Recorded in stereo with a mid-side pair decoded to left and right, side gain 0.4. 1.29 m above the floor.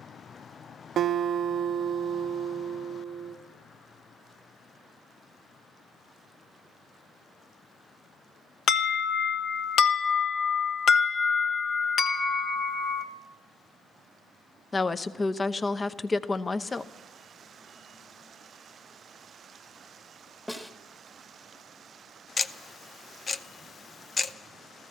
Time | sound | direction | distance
1.0 | a guitar | 65° right | 0.7 m
8.7 | an alarm | 70° left | 1.1 m
14.7 | a woman speaking | 30° left | 0.7 m
20.5 | a snare drum | 10° left | 1.4 m
22.4 | ticking | 45° left | 0.6 m